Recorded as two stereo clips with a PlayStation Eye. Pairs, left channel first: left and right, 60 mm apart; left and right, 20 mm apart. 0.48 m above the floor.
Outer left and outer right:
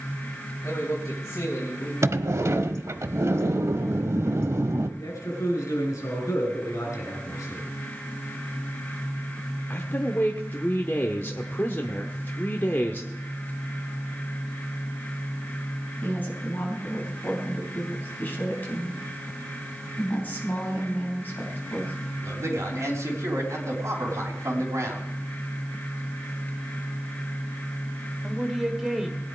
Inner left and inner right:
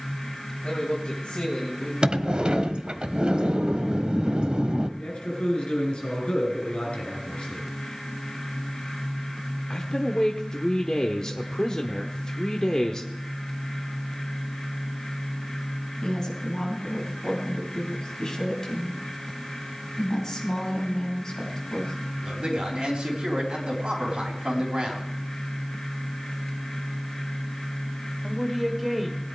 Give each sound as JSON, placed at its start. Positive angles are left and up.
{"t": 0.6, "sound": "a man speaking", "side_deg": 55, "distance_m": 3.5}
{"t": 2.0, "sound": "a sliding door", "side_deg": -55, "distance_m": 0.7}
{"t": 5.0, "sound": "a man speaking", "side_deg": 60, "distance_m": 5.5}
{"t": 9.7, "sound": "a man speaking", "side_deg": 35, "distance_m": 1.1}
{"t": 16.0, "sound": "a woman speaking", "side_deg": 30, "distance_m": 4.0}
{"t": 22.2, "sound": "a man speaking", "side_deg": -55, "distance_m": 3.0}
{"t": 28.2, "sound": "a woman speaking", "side_deg": -10, "distance_m": 1.8}